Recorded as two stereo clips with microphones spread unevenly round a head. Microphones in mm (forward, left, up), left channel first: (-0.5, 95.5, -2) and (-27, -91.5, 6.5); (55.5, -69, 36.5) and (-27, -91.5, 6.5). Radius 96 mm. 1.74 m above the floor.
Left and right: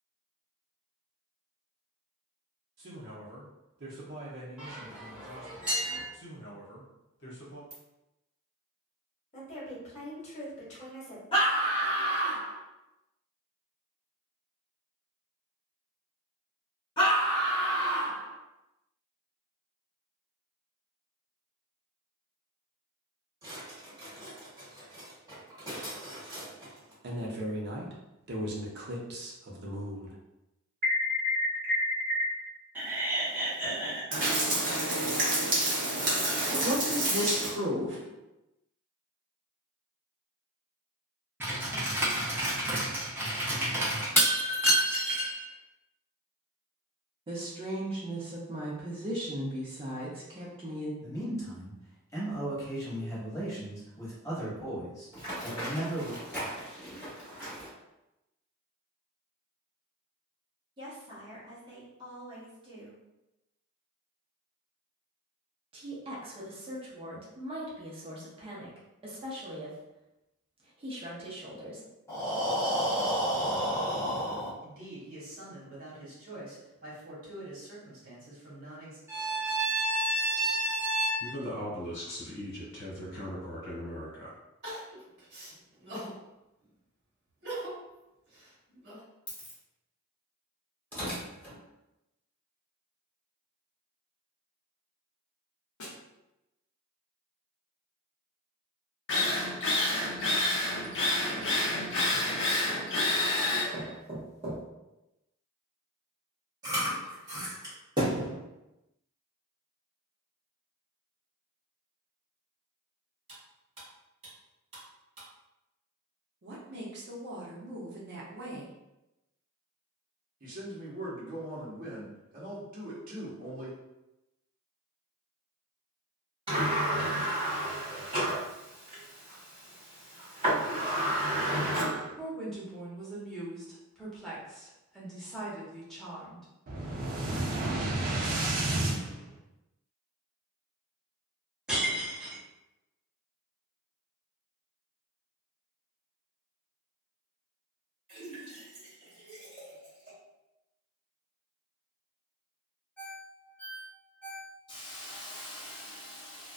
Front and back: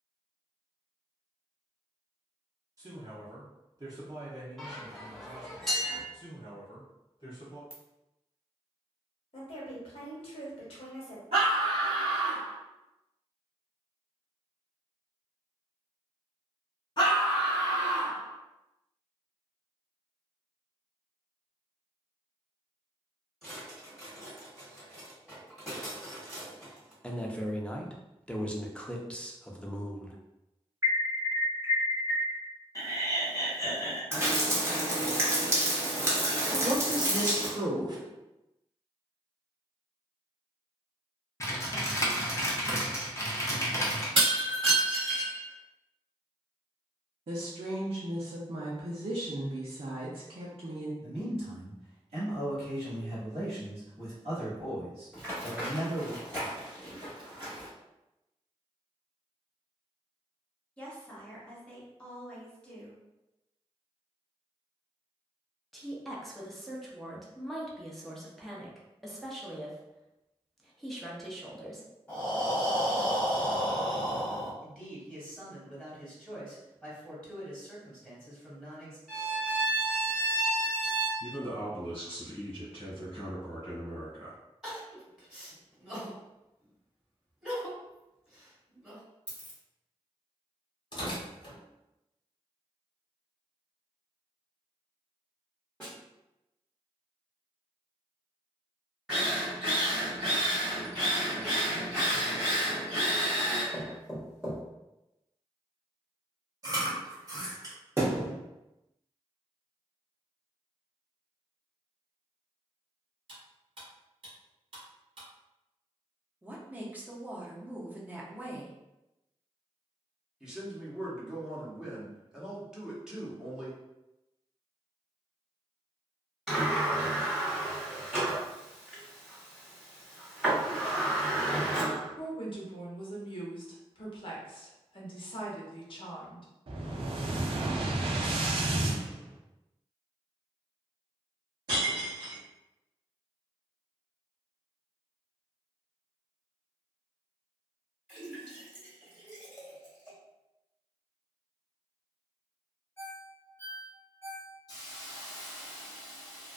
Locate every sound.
2.8 s a man speaking: 105° right, 0.7 m
4.6 s a bell: 25° right, 0.7 m
6.1 s a man speaking: 50° left, 0.8 m
7.7 s a ringtone: 65° right, 1.8 m
9.3 s a woman speaking: 25° left, 0.9 m
11.3 s a scream: 145° left, 0.5 m
17.0 s a scream: 15° left, 1.4 m
23.4 s a drawer: 40° right, 1.6 m
27.0 s a man speaking: 60° right, 0.6 m
30.8 s an alarm: 95° right, 1.0 m
32.8 s laughter: 20° right, 1.1 m
34.1 s dripping: 90° right, 0.9 m
36.5 s a woman speaking: 125° right, 0.8 m
41.4 s typing on a keyboard: 20° right, 0.7 m
44.2 s breaking glass: 155° left, 1.7 m
47.3 s a woman speaking: 160° right, 0.5 m
51.0 s a man speaking: 155° left, 1.0 m
55.1 s running footsteps: 70° left, 1.8 m; by 57.7 s 170° right, 2.0 m
60.8 s a woman speaking: 40° right, 1.0 m
65.7 s a woman speaking: 50° right, 0.7 m
72.1 s breathing: 10° left, 0.8 m
74.6 s a man speaking: 60° right, 1.3 m
79.1 s a violin: 35° right, 1.8 m
81.2 s a man speaking: 115° left, 1.2 m
84.6 s crying: 70° right, 1.4 m
89.3 s a dropped coin: 90° left, 1.7 m
90.9 s tearing paper: straight ahead, 1.1 m
95.8 s a snare drum: 95° left, 0.8 m
99.1 s a drill: 100° left, 0.6 m
103.7 s knocking: 60° right, 1.1 m
106.6 s chewing: 125° right, 1.5 m
108.0 s a thud: 90° right, 1.1 m
113.3 s cutlery clinking: 140° right, 1.3 m
116.4 s a woman speaking: 80° right, 0.7 m
120.4 s a man speaking: 70° right, 1.0 m
126.5 s a sliding door: 55° right, 1.9 m
132.2 s a woman speaking: 5° right, 0.8 m
136.7 s an explosion: 135° right, 0.5 m
141.7 s breaking glass: 175° right, 1.0 m
148.1 s a splash: 65° right, 1.7 m
153.0 s a ringtone: 5° right, 0.8 m
154.7 s a hiss: 15° left, 0.6 m